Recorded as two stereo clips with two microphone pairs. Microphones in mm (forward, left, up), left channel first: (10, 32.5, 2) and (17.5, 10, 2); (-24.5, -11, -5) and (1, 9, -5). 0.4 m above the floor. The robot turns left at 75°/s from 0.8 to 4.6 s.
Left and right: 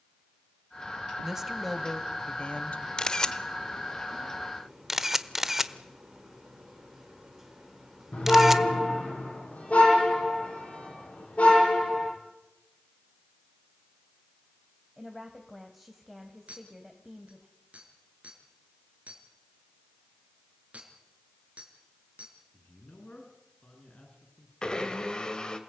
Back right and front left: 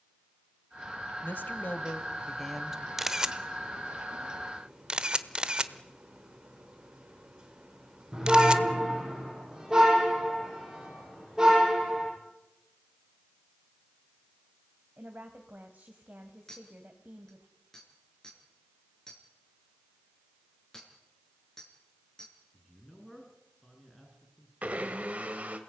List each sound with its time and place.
1.2 s a woman speaking: 135° right, 1.9 m; by 2.9 s 105° left, 1.9 m
3.0 s a camera shutter: 115° left, 1.0 m; by 8.6 s 5° right, 1.0 m
8.1 s a car horn: 110° left, 10 m
15.0 s a woman speaking: 10° left, 2 m
16.5 s a clink: 70° right, 4.5 m
22.5 s a man speaking: 135° left, 5 m
24.6 s a blender: 70° left, 2.5 m